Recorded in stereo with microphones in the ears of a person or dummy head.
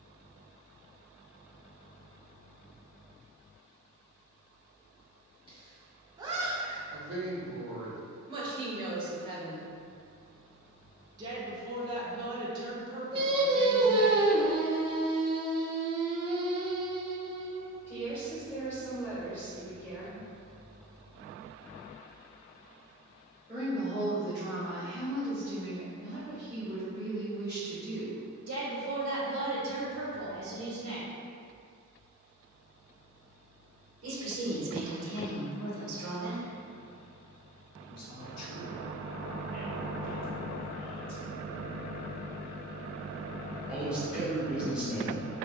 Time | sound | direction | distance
5.5 | laughter | 25° left (ahead or behind) | 1.0 m
6.9 | a man speaking | 70° right (ahead or behind) | 1.3 m
8.3 | a woman speaking | 30° right (ahead or behind) | 1.2 m
11.2 | a woman speaking | 25° right (ahead or behind) | 0.5 m
13.1 | singing | 30° right (ahead or behind) | 0.6 m
17.9 | a woman speaking | 10° left (ahead or behind) | 1.7 m
23.5 | a woman speaking | 10° right (ahead or behind) | 1.4 m
28.5 | a woman speaking | 70° right (ahead or behind) | 0.9 m
34.0 | a woman speaking | 80° right | 1.5 m
37.8 | a man speaking | 75° left (ahead or behind) | 0.7 m
43.7 | a man speaking | 5° right (ahead or behind) | 1.2 m